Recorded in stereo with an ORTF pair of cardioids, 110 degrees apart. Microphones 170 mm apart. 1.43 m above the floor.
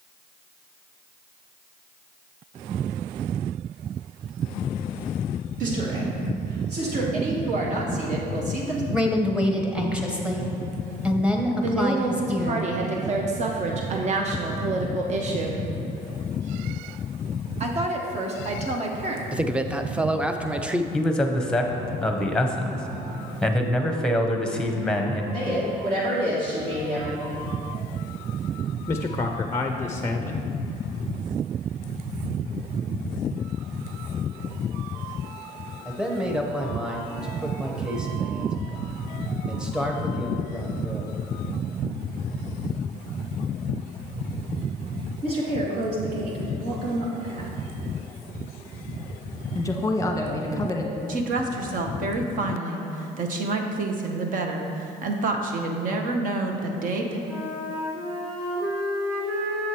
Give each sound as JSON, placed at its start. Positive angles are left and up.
{"t": 5.6, "sound": "a man speaking", "azimuth_deg": -50, "distance_m": 2.5}
{"t": 7.1, "sound": "a woman speaking", "azimuth_deg": -50, "distance_m": 1.7}
{"t": 8.9, "sound": "a woman speaking", "azimuth_deg": -5, "distance_m": 1.1}
{"t": 11.6, "sound": "a woman speaking", "azimuth_deg": -45, "distance_m": 0.8}
{"t": 17.6, "sound": "a woman speaking", "azimuth_deg": -40, "distance_m": 1.2}
{"t": 19.3, "sound": "a man speaking", "azimuth_deg": -5, "distance_m": 0.6}
{"t": 20.9, "sound": "a man speaking", "azimuth_deg": 5, "distance_m": 0.9}
{"t": 25.3, "sound": "a woman speaking", "azimuth_deg": -55, "distance_m": 2.5}
{"t": 28.9, "sound": "a man speaking", "azimuth_deg": 15, "distance_m": 0.5}
{"t": 35.9, "sound": "a man speaking", "azimuth_deg": -5, "distance_m": 1.1}
{"t": 45.2, "sound": "a woman speaking", "azimuth_deg": -65, "distance_m": 2.5}
{"t": 49.5, "sound": "a woman speaking", "azimuth_deg": 20, "distance_m": 0.9}
{"t": 51.1, "sound": "a woman speaking", "azimuth_deg": -55, "distance_m": 1.1}
{"t": 57.3, "sound": "a flute", "azimuth_deg": -15, "distance_m": 3.0}